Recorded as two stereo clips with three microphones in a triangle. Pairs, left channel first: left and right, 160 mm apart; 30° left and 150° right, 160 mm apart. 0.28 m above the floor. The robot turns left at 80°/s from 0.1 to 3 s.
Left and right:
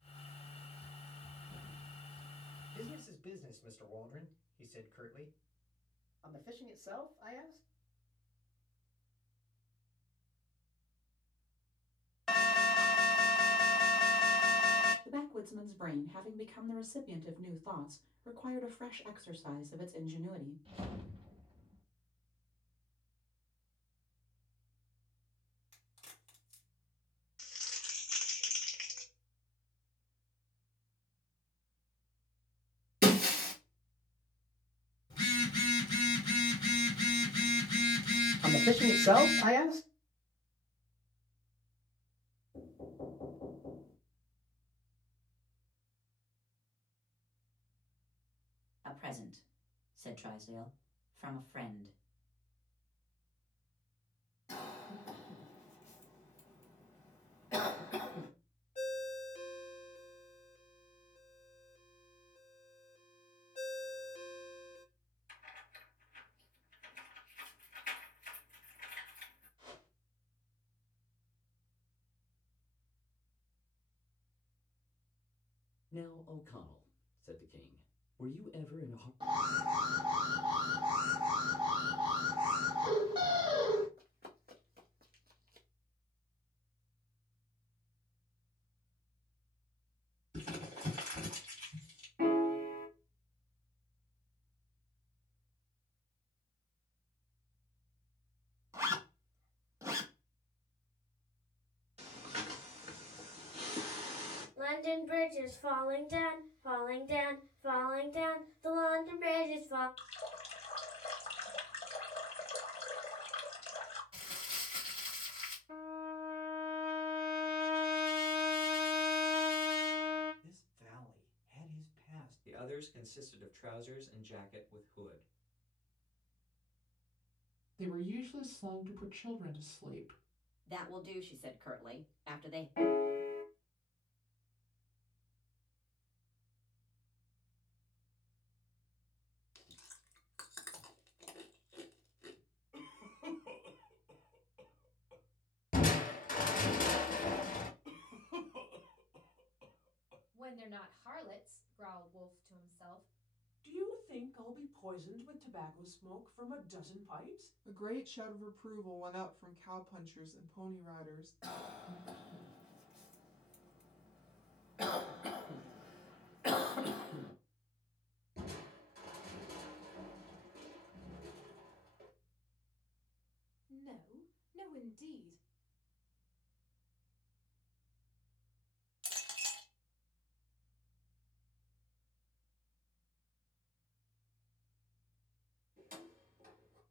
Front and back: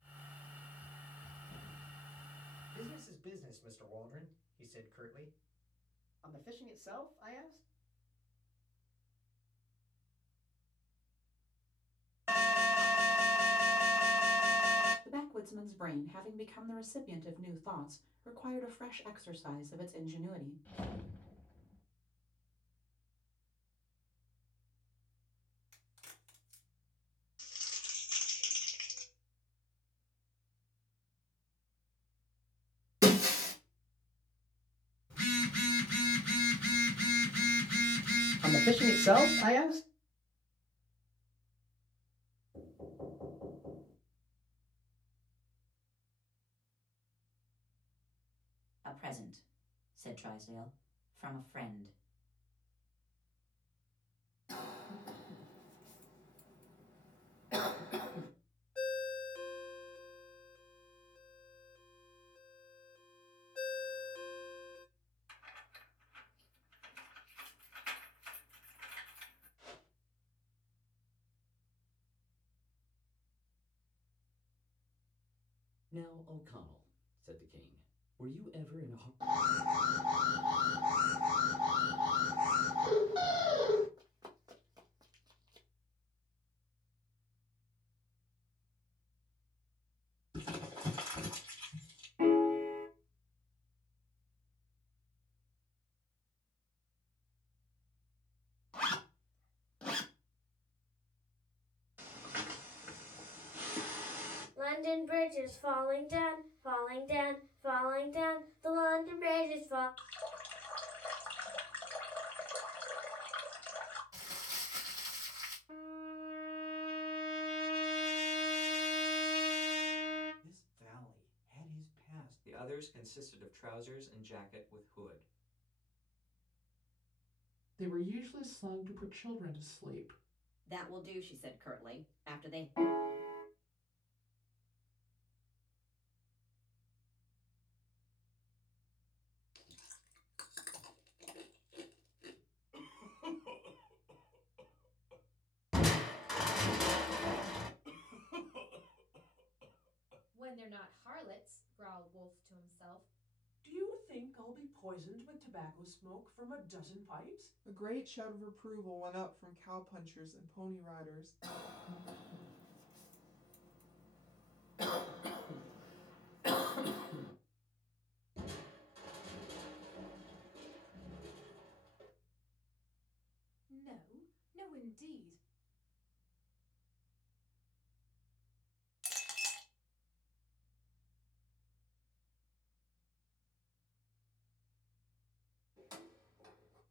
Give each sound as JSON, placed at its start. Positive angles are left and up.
{"t": 1.4, "sound": "a whoosh", "azimuth_deg": 50, "distance_m": 1.3}
{"t": 2.7, "sound": "a man speaking", "azimuth_deg": -175, "distance_m": 1.2}
{"t": 6.2, "sound": "a man speaking", "azimuth_deg": -75, "distance_m": 1.3}
{"t": 12.3, "sound": "an alarm", "azimuth_deg": 175, "distance_m": 0.8}
{"t": 15.1, "sound": "a woman speaking", "azimuth_deg": -65, "distance_m": 1.3}
{"t": 20.6, "sound": "a whoosh", "azimuth_deg": -50, "distance_m": 0.7}
{"t": 25.7, "sound": "a crack", "azimuth_deg": -120, "distance_m": 2.0}
{"t": 27.4, "sound": "crumpling", "azimuth_deg": 10, "distance_m": 0.8}
{"t": 33.0, "sound": "breaking glass", "azimuth_deg": -80, "distance_m": 1.1}
{"t": 35.1, "sound": "a phone buzzing", "azimuth_deg": 105, "distance_m": 1.3}
{"t": 38.4, "sound": "a man speaking", "azimuth_deg": -80, "distance_m": 1.0}
{"t": 42.5, "sound": "knocking", "azimuth_deg": 115, "distance_m": 0.8}
{"t": 48.8, "sound": "a man speaking", "azimuth_deg": -120, "distance_m": 1.5}
{"t": 54.5, "sound": "a cough", "azimuth_deg": 85, "distance_m": 1.2}
{"t": 58.8, "sound": "a ringtone", "azimuth_deg": 110, "distance_m": 0.7}
{"t": 65.3, "sound": "keys jangling", "azimuth_deg": -70, "distance_m": 1.7}
{"t": 69.6, "sound": "a whoosh", "azimuth_deg": -60, "distance_m": 1.4}
{"t": 75.9, "sound": "a man speaking", "azimuth_deg": 145, "distance_m": 1.0}
{"t": 79.2, "sound": "an alarm", "azimuth_deg": -120, "distance_m": 1.3}
{"t": 84.0, "sound": "running footsteps", "azimuth_deg": -85, "distance_m": 1.3}
{"t": 90.3, "sound": "crumpling", "azimuth_deg": -100, "distance_m": 2.0}
{"t": 92.2, "sound": "a piano", "azimuth_deg": -115, "distance_m": 0.8}
{"t": 98.7, "sound": "a zipper", "azimuth_deg": -45, "distance_m": 0.8}
{"t": 102.0, "sound": "breathing", "azimuth_deg": -80, "distance_m": 1.0}
{"t": 104.6, "sound": "singing", "azimuth_deg": -90, "distance_m": 1.8}
{"t": 110.0, "sound": "a running tap", "azimuth_deg": 100, "distance_m": 0.7}
{"t": 114.1, "sound": "crumpling", "azimuth_deg": -100, "distance_m": 1.5}
{"t": 115.7, "sound": "a trumpet", "azimuth_deg": -95, "distance_m": 1.4}
{"t": 120.4, "sound": "a man speaking", "azimuth_deg": -90, "distance_m": 1.8}
{"t": 122.5, "sound": "a man speaking", "azimuth_deg": -85, "distance_m": 2.5}
{"t": 127.8, "sound": "a woman speaking", "azimuth_deg": -120, "distance_m": 2.0}
{"t": 130.7, "sound": "a woman speaking", "azimuth_deg": -95, "distance_m": 1.2}
{"t": 132.8, "sound": "a piano", "azimuth_deg": 90, "distance_m": 0.6}
{"t": 139.6, "sound": "chewing", "azimuth_deg": 20, "distance_m": 0.7}
{"t": 142.7, "sound": "a cough", "azimuth_deg": -40, "distance_m": 1.5}
{"t": 145.7, "sound": "crushing", "azimuth_deg": 120, "distance_m": 0.5}
{"t": 147.8, "sound": "a cough", "azimuth_deg": -125, "distance_m": 1.8}
{"t": 150.3, "sound": "a woman speaking", "azimuth_deg": -130, "distance_m": 1.5}
{"t": 153.6, "sound": "a woman speaking", "azimuth_deg": -120, "distance_m": 2.0}
{"t": 157.7, "sound": "a woman speaking", "azimuth_deg": -135, "distance_m": 1.6}
{"t": 161.4, "sound": "a cough", "azimuth_deg": -5, "distance_m": 1.4}
{"t": 168.4, "sound": "crushing", "azimuth_deg": -100, "distance_m": 1.5}
{"t": 173.7, "sound": "a woman speaking", "azimuth_deg": -125, "distance_m": 2.0}
{"t": 179.0, "sound": "a clink", "azimuth_deg": -65, "distance_m": 0.7}
{"t": 185.8, "sound": "keys jangling", "azimuth_deg": -85, "distance_m": 1.4}